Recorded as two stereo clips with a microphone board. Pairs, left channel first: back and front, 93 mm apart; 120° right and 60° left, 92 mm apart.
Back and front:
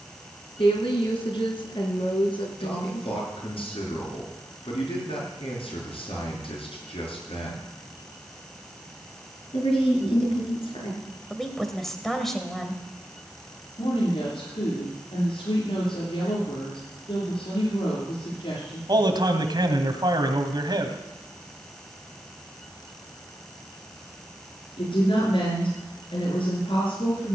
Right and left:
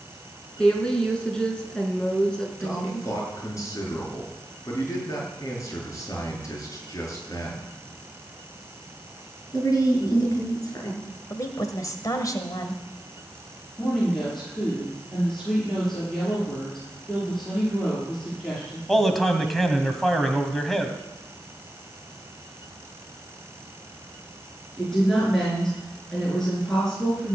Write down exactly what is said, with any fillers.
Daily usages and modes of Dom thinking. thought considerable, but he did not answer the scientist just then. Liberty and independence forever. The leap was an astonishing one. Mourning doves cooed, and the sweet notes of yellowbirds filled the sunny grove with suggestions. All the time the cannon are firing over their head. It did not mend, and it was impossible for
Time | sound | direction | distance
0.6 | a woman speaking | 160° left | 4 m
2.6 | a man speaking | 175° right | 6 m
9.5 | a woman speaking | 170° right | 5.5 m
11.3 | a woman speaking | 95° right | 1.8 m
13.8 | a woman speaking | 155° left | 7 m
18.9 | a man speaking | 35° right | 1.9 m
24.8 | a woman speaking | 155° left | 5.5 m